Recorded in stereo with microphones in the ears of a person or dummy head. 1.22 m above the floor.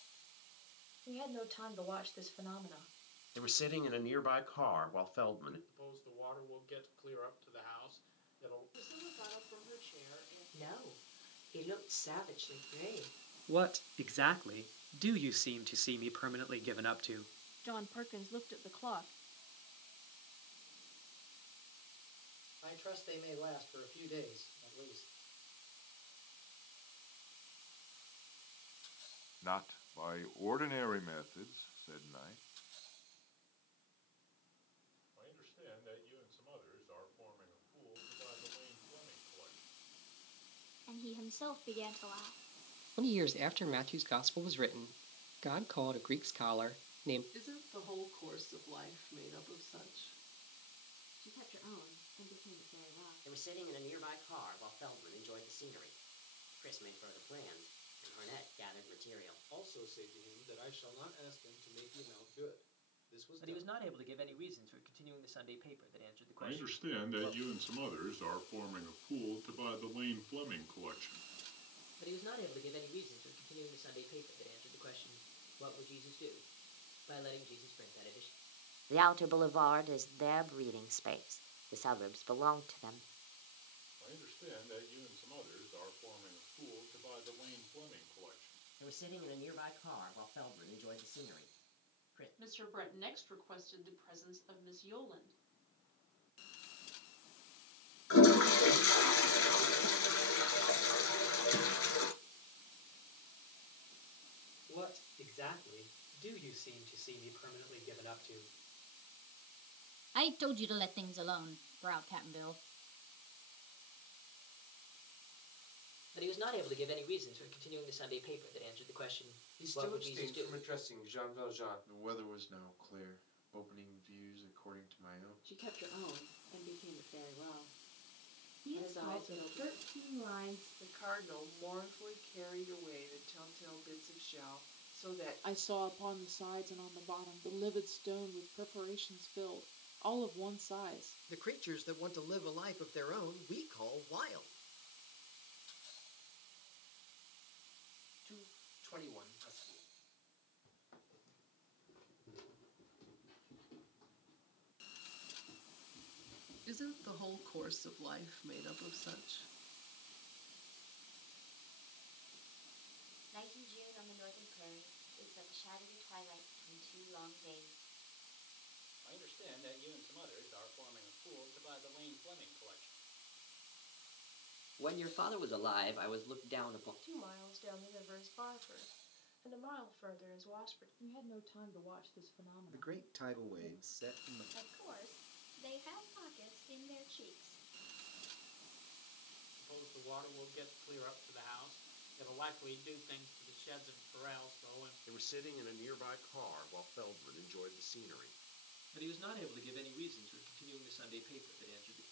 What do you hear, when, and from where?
1.1 s a woman speaking: 5° left (ahead or behind), 3.5 m
3.4 s a man speaking: 75° left (ahead or behind), 1.1 m
5.7 s a man speaking: 45° left (ahead or behind), 3.5 m
8.7 s a woman speaking: 30° left (ahead or behind), 3.5 m
10.5 s a woman speaking: 40° left (ahead or behind), 3.5 m
13.5 s a man speaking: 60° right (ahead or behind), 0.5 m
17.6 s a woman speaking: 10° left (ahead or behind), 0.8 m
22.6 s a man speaking: 30° left (ahead or behind), 4.5 m
29.4 s a man speaking: 20° left (ahead or behind), 0.5 m
35.2 s a man speaking: 10° right (ahead or behind), 5.5 m
40.9 s a woman speaking: 10° left (ahead or behind), 1.5 m
43.0 s a man speaking: 40° right (ahead or behind), 0.6 m
47.3 s a woman speaking: 5° left (ahead or behind), 6.5 m
51.2 s a woman speaking: 65° left (ahead or behind), 2.5 m
53.2 s a man speaking: 50° left (ahead or behind), 3 m
59.5 s a man speaking: 40° left (ahead or behind), 3.5 m
63.4 s a man speaking: 75° right (ahead or behind), 0.8 m
66.4 s a man speaking: 45° right (ahead or behind), 1.8 m
72.0 s a man speaking: 45° left (ahead or behind), 1.9 m
78.9 s a woman speaking: 75° right (ahead or behind), 0.6 m
84.0 s a man speaking: 10° right (ahead or behind), 5 m
88.8 s a man speaking: 70° left (ahead or behind), 1.7 m
92.4 s a woman speaking: 20° right (ahead or behind), 5.5 m
98.1 s a toilet flushing: 70° left (ahead or behind), 1.9 m
104.7 s a man speaking: 30° left (ahead or behind), 4 m
110.2 s a woman speaking: 25° right (ahead or behind), 0.5 m
116.1 s a man speaking: 35° left (ahead or behind), 3.5 m
119.6 s a man speaking: 25° left (ahead or behind), 4 m
121.9 s a man speaking: 35° right (ahead or behind), 2 m
125.4 s a woman speaking: 25° left (ahead or behind), 3.5 m
128.7 s a woman speaking: 40° right (ahead or behind), 2.5 m
130.8 s a woman speaking: 5° left (ahead or behind), 4.5 m
135.4 s a woman speaking: 30° right (ahead or behind), 0.6 m
141.3 s a man speaking: 65° left (ahead or behind), 1.0 m
148.2 s a man speaking: 10° left (ahead or behind), 6 m
150.7 s footsteps: 55° left (ahead or behind), 3 m; by 157.7 s 10° left (ahead or behind), 4.5 m
156.7 s a woman speaking: 65° right (ahead or behind), 1.0 m
163.3 s a woman speaking: 5° right (ahead or behind), 4 m
169.0 s a man speaking: 10° right (ahead or behind), 4.5 m
174.8 s a man speaking: 30° left (ahead or behind), 1.6 m
177.0 s a woman speaking: centre (ahead or behind), 3.5 m
181.0 s a woman speaking: 25° left (ahead or behind), 1.4 m
182.7 s a man speaking: 65° right (ahead or behind), 0.8 m
184.5 s a woman speaking: 5° right (ahead or behind), 3 m
189.6 s a man speaking: 50° left (ahead or behind), 2.5 m
195.1 s a man speaking: 55° left (ahead or behind), 1.6 m
198.9 s a man speaking: 30° right (ahead or behind), 3 m